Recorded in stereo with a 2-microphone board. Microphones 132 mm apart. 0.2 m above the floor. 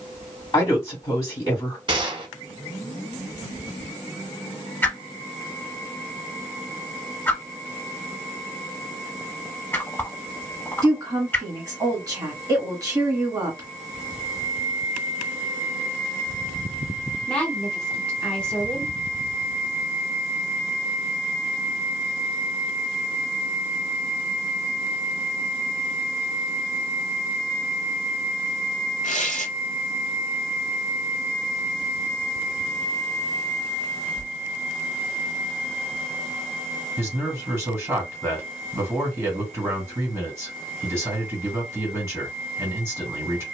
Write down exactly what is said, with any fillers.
I don't suppose he ever... Do come, Phoenix, old chap. It will cheer you up. Magnificent, I asserted. His nerves were so shocked that, before he had looked around three minutes, he decided to give up the adventure and instantly reach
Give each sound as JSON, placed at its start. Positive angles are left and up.
{"t": 0.5, "sound": "a woman speaking", "side_deg": 25, "distance_m": 1.8}
{"t": 1.9, "sound": "a gunshot", "side_deg": -40, "distance_m": 0.9}
{"t": 4.8, "sound": "a whoosh", "side_deg": 15, "distance_m": 0.6}
{"t": 10.8, "sound": "a woman speaking", "side_deg": -25, "distance_m": 1.4}
{"t": 17.3, "sound": "a woman speaking", "side_deg": 10, "distance_m": 1.6}
{"t": 29.0, "sound": "tearing paper", "side_deg": 70, "distance_m": 0.8}
{"t": 34.2, "sound": "a sliding door", "side_deg": -35, "distance_m": 0.8}
{"t": 37.0, "sound": "a man speaking", "side_deg": -20, "distance_m": 1.9}